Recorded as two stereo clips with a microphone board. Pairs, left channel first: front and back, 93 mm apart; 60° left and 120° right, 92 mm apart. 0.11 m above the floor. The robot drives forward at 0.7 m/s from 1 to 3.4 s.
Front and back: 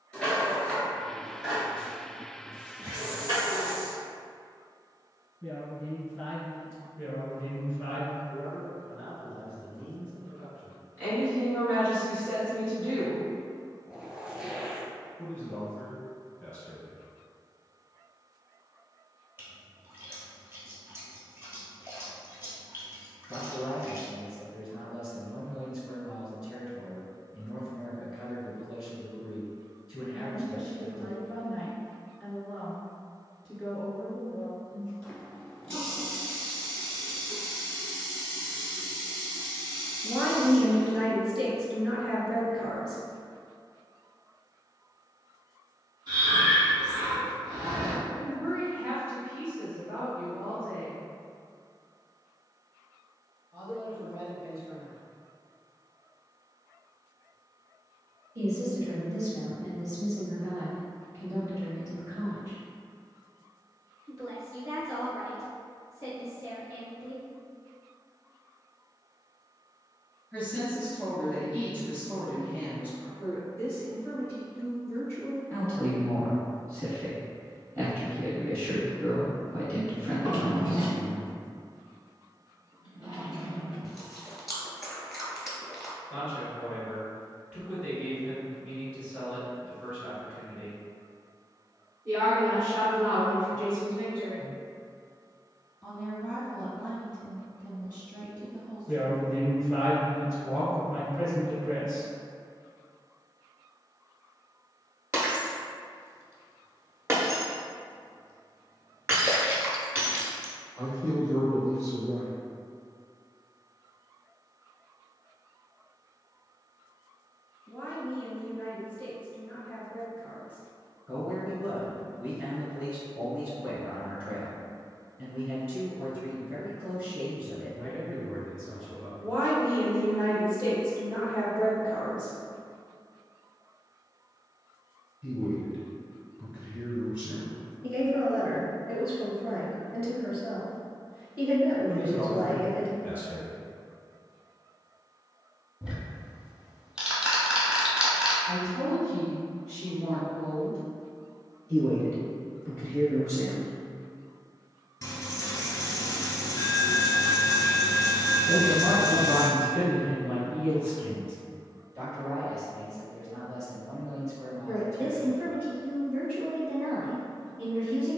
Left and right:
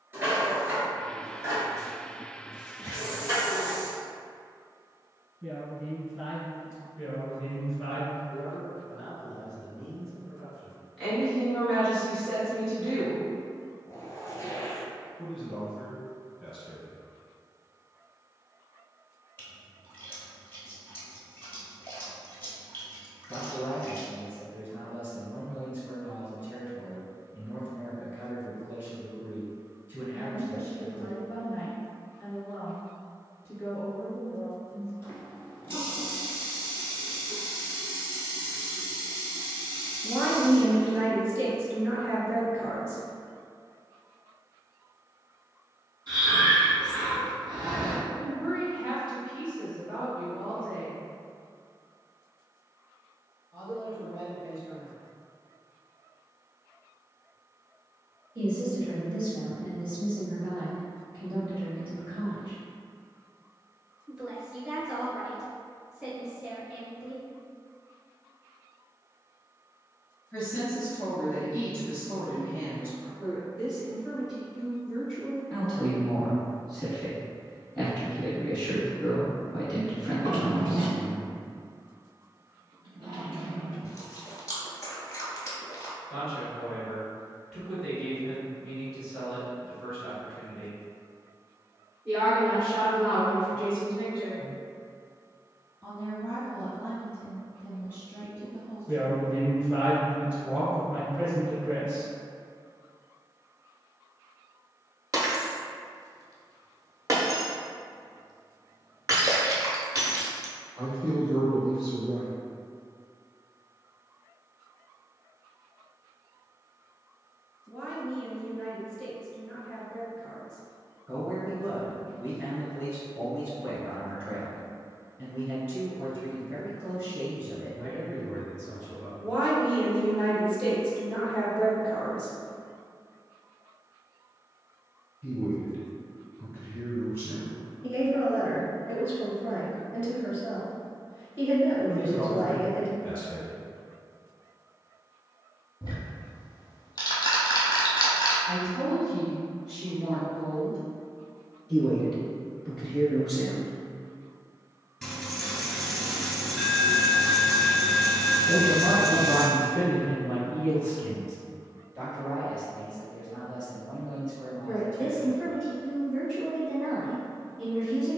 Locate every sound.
0.1 s a rattle: 70° right, 1.0 m; by 3.8 s 155° right, 1.8 m
2.8 s a hiss: 160° right, 1.4 m; by 4.0 s 165° right, 1.8 m
5.4 s a woman speaking: 50° right, 1.1 m
7.0 s a woman speaking: 150° left, 1.1 m
8.3 s a man speaking: 130° left, 1.6 m
11.0 s a woman speaking: 150° left, 1.6 m
13.9 s a zipper: 105° left, 0.5 m
15.2 s a man speaking: 50° right, 1.3 m
19.4 s a splash: 120° left, 0.9 m
23.3 s a man speaking: 120° right, 1.1 m
30.1 s a woman speaking: 95° left, 1.3 m
35.0 s a running tap: 65° left, 0.8 m
40.0 s a woman speaking: 135° right, 1.3 m
46.1 s breathing: 150° right, 2.0 m
48.1 s a woman speaking: 170° right, 1.3 m
53.5 s a man speaking: 155° right, 1.7 m
58.4 s a woman speaking: 170° right, 1.7 m
64.1 s a woman speaking: 165° left, 1.6 m
70.3 s a woman speaking: 120° left, 1.8 m
73.2 s a woman speaking: 160° left, 1.9 m
75.5 s a man speaking: 140° left, 1.3 m
80.1 s a drawer: 150° right, 1.9 m
83.8 s chewing: 90° left, 0.7 m
86.1 s a man speaking: 160° left, 1.3 m
92.0 s a woman speaking: 170° left, 1.7 m
95.8 s a woman speaking: 100° left, 1.8 m
98.9 s a woman speaking: 175° right, 1.2 m
105.1 s breaking glass: 135° right, 0.6 m
110.8 s a man speaking: 165° left, 1.7 m
117.7 s a woman speaking: straight ahead, 1.1 m
121.1 s a man speaking: 150° right, 1.2 m
127.7 s a man speaking: 105° left, 1.8 m
129.2 s a woman speaking: 175° right, 2.0 m
135.2 s a man speaking: 125° right, 1.2 m
137.8 s a woman speaking: 160° right, 1.4 m
141.9 s a man speaking: 120° left, 1.4 m
145.8 s ticking: 105° left, 0.7 m
148.5 s a woman speaking: 175° left, 1.5 m
151.7 s a man speaking: 150° left, 1.5 m
155.0 s a dropped coin: 25° right, 0.7 m
158.5 s a man speaking: 125° right, 1.3 m
161.9 s a man speaking: 170° right, 1.8 m
164.7 s a woman speaking: 150° left, 1.6 m